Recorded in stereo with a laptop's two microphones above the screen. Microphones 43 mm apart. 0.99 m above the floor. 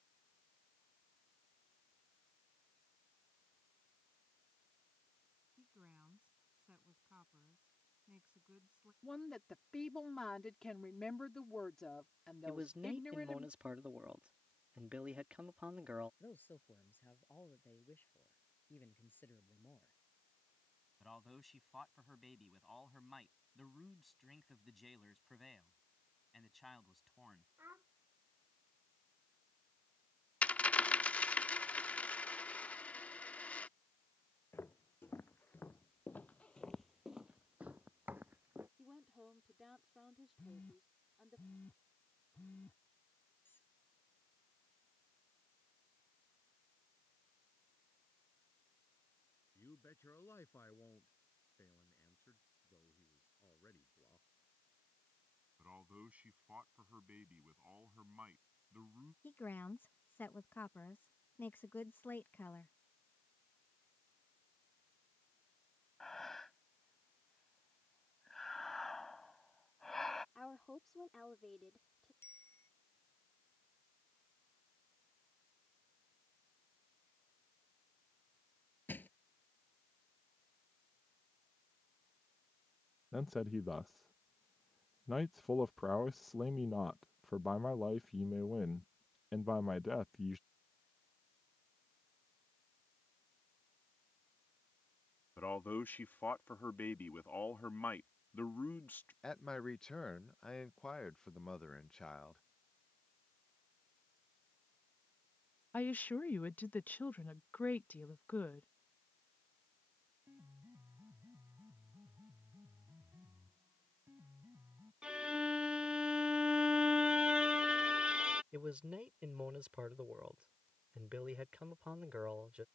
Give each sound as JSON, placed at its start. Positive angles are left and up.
{"t": 5.6, "sound": "a woman speaking", "side_deg": -30}
{"t": 9.0, "sound": "a woman speaking", "side_deg": 15}
{"t": 12.5, "sound": "a man speaking", "side_deg": -30}
{"t": 16.2, "sound": "a man speaking", "side_deg": 50}
{"t": 21.0, "sound": "a man speaking", "side_deg": 0}
{"t": 27.6, "sound": "a child speaking", "side_deg": -80}
{"t": 30.4, "sound": "a dropped coin", "side_deg": 35}
{"t": 34.5, "sound": "footsteps", "side_deg": 65}
{"t": 38.8, "sound": "a woman speaking", "side_deg": -5}
{"t": 40.4, "sound": "a phone buzzing", "side_deg": 45}
{"t": 43.5, "sound": "a squeak", "side_deg": 55}
{"t": 49.5, "sound": "a man speaking", "side_deg": 85}
{"t": 55.6, "sound": "a man speaking", "side_deg": -35}
{"t": 59.2, "sound": "a woman speaking", "side_deg": 50}
{"t": 66.0, "sound": "breathing", "side_deg": 10}
{"t": 70.3, "sound": "a woman speaking", "side_deg": 5}
{"t": 72.2, "sound": "a bicycle bell", "side_deg": 80}
{"t": 78.9, "sound": "crushing", "side_deg": 50}
{"t": 83.1, "sound": "a man speaking", "side_deg": 0}
{"t": 95.4, "sound": "a man speaking", "side_deg": 50}
{"t": 99.2, "sound": "a man speaking", "side_deg": 15}
{"t": 105.7, "sound": "a woman speaking", "side_deg": 45}
{"t": 110.2, "sound": "a piano", "side_deg": -85}
{"t": 115.0, "sound": "a violin", "side_deg": -25}
{"t": 118.5, "sound": "a man speaking", "side_deg": -30}